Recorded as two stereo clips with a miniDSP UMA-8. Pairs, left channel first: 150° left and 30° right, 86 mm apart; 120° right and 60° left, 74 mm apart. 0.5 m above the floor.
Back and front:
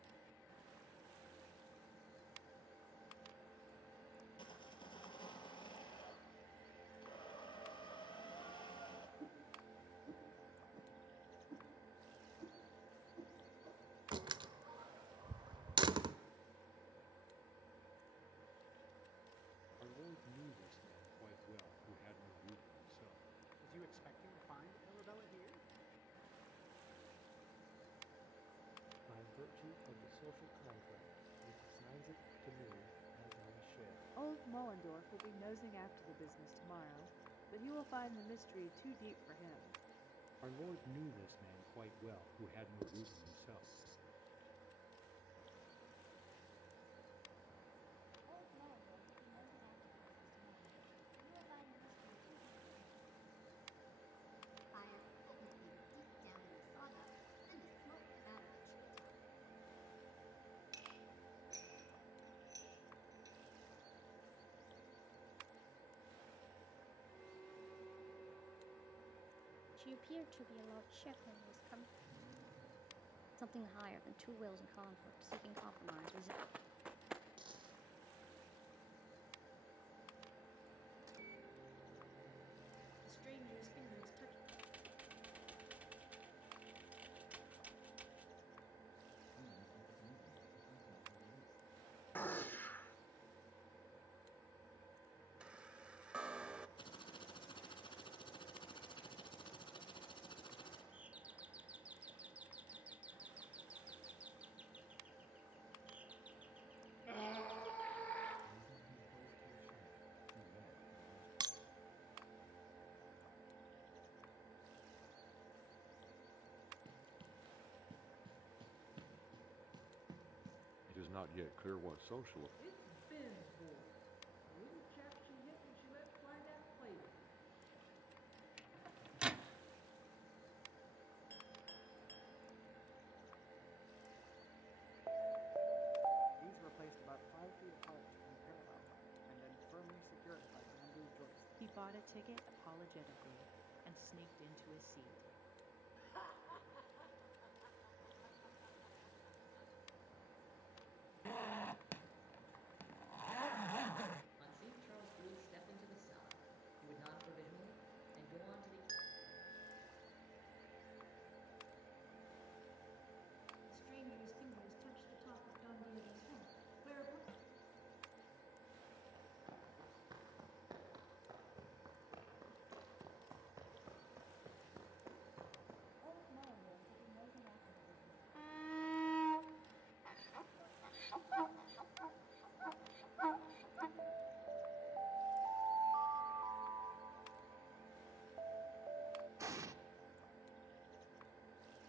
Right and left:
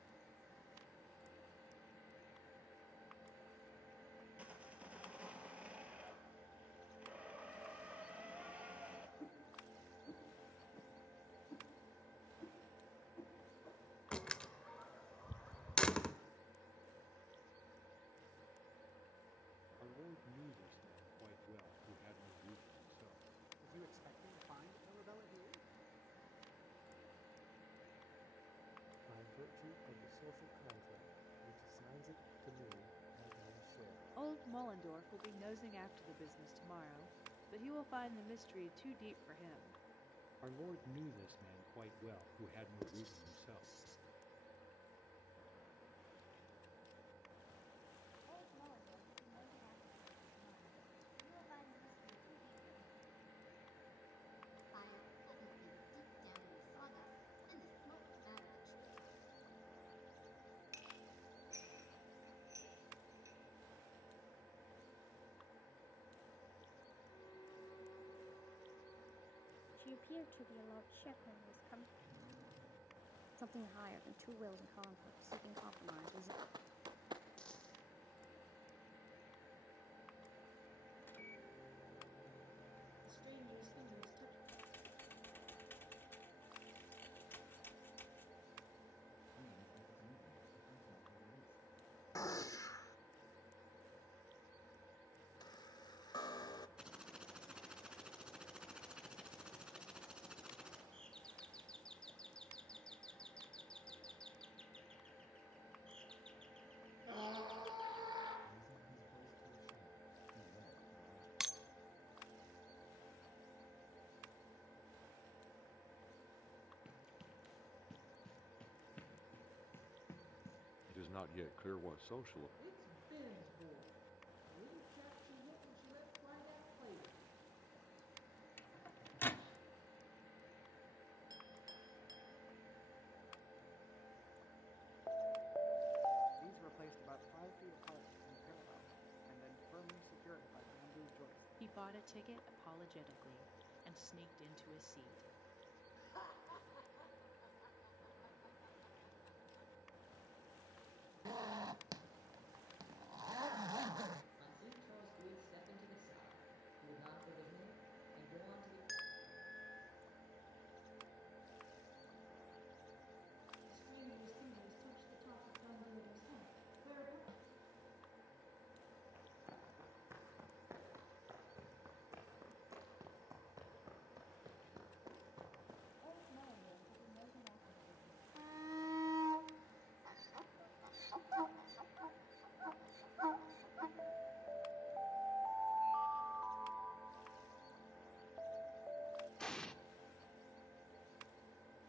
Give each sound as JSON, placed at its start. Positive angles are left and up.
{"t": 4.4, "sound": "sawing", "azimuth_deg": 135, "distance_m": 3.5}
{"t": 9.2, "sound": "a whoosh", "azimuth_deg": -55, "distance_m": 9.0}
{"t": 14.1, "sound": "a door slam", "azimuth_deg": -45, "distance_m": 1.0}
{"t": 19.8, "sound": "a man speaking", "azimuth_deg": 80, "distance_m": 0.8}
{"t": 23.6, "sound": "a man speaking", "azimuth_deg": 70, "distance_m": 1.7}
{"t": 29.1, "sound": "a man speaking", "azimuth_deg": 40, "distance_m": 1.2}
{"t": 34.2, "sound": "a woman speaking", "azimuth_deg": 145, "distance_m": 0.8}
{"t": 40.4, "sound": "a man speaking", "azimuth_deg": 10, "distance_m": 0.9}
{"t": 42.8, "sound": "writing", "azimuth_deg": -25, "distance_m": 1.1}
{"t": 48.3, "sound": "a woman speaking", "azimuth_deg": -55, "distance_m": 3.5}
{"t": 54.7, "sound": "a woman speaking", "azimuth_deg": -150, "distance_m": 4.5}
{"t": 60.7, "sound": "dishes clattering", "azimuth_deg": 15, "distance_m": 5.0}
{"t": 67.0, "sound": "a violin", "azimuth_deg": -130, "distance_m": 4.5}
{"t": 69.8, "sound": "a woman speaking", "azimuth_deg": -110, "distance_m": 0.7}
{"t": 72.0, "sound": "a drawer", "azimuth_deg": 20, "distance_m": 2.5}
{"t": 73.4, "sound": "a woman speaking", "azimuth_deg": 45, "distance_m": 0.8}
{"t": 75.3, "sound": "footsteps", "azimuth_deg": 25, "distance_m": 2.0}
{"t": 77.4, "sound": "a dropped coin", "azimuth_deg": -45, "distance_m": 3.0}
{"t": 81.0, "sound": "a microwave", "azimuth_deg": -65, "distance_m": 1.4}
{"t": 83.0, "sound": "a woman speaking", "azimuth_deg": 65, "distance_m": 6.0}
{"t": 84.5, "sound": "typing on a keyboard", "azimuth_deg": -85, "distance_m": 1.5}
{"t": 89.4, "sound": "a man speaking", "azimuth_deg": -170, "distance_m": 3.5}
{"t": 92.2, "sound": "a gunshot", "azimuth_deg": -150, "distance_m": 0.9}
{"t": 95.4, "sound": "a chime", "azimuth_deg": -105, "distance_m": 1.1}
{"t": 96.8, "sound": "typing on a keyboard", "azimuth_deg": 135, "distance_m": 4.5}
{"t": 100.9, "sound": "a doorbell", "azimuth_deg": -65, "distance_m": 1.1}
{"t": 107.1, "sound": "a scream", "azimuth_deg": 80, "distance_m": 8.0}
{"t": 108.5, "sound": "a man speaking", "azimuth_deg": -95, "distance_m": 3.5}
{"t": 111.4, "sound": "breaking glass", "azimuth_deg": -25, "distance_m": 0.7}
{"t": 116.8, "sound": "running footsteps", "azimuth_deg": -15, "distance_m": 5.0}
{"t": 120.9, "sound": "a man speaking", "azimuth_deg": -65, "distance_m": 0.8}
{"t": 122.6, "sound": "a woman speaking", "azimuth_deg": 80, "distance_m": 6.5}
{"t": 128.6, "sound": "a microwave", "azimuth_deg": -95, "distance_m": 1.1}
{"t": 131.3, "sound": "a clink", "azimuth_deg": 85, "distance_m": 3.5}
{"t": 135.1, "sound": "an alarm", "azimuth_deg": -75, "distance_m": 2.0}
{"t": 136.4, "sound": "a man speaking", "azimuth_deg": -170, "distance_m": 0.9}
{"t": 141.6, "sound": "a woman speaking", "azimuth_deg": -10, "distance_m": 0.9}
{"t": 146.0, "sound": "laughter", "azimuth_deg": -145, "distance_m": 1.7}
{"t": 151.2, "sound": "a zipper", "azimuth_deg": 85, "distance_m": 0.6}
{"t": 154.4, "sound": "a man speaking", "azimuth_deg": 55, "distance_m": 8.0}
{"t": 158.9, "sound": "a bell", "azimuth_deg": 150, "distance_m": 1.7}
{"t": 163.7, "sound": "a woman speaking", "azimuth_deg": 70, "distance_m": 7.0}
{"t": 167.3, "sound": "a snare drum", "azimuth_deg": 75, "distance_m": 1.2}
{"t": 169.2, "sound": "running footsteps", "azimuth_deg": 0, "distance_m": 10.0}
{"t": 176.0, "sound": "a woman speaking", "azimuth_deg": -90, "distance_m": 3.0}
{"t": 178.3, "sound": "a shout", "azimuth_deg": 80, "distance_m": 1.6}
{"t": 184.0, "sound": "an alarm", "azimuth_deg": -10, "distance_m": 0.6}
{"t": 189.4, "sound": "an explosion", "azimuth_deg": -45, "distance_m": 1.2}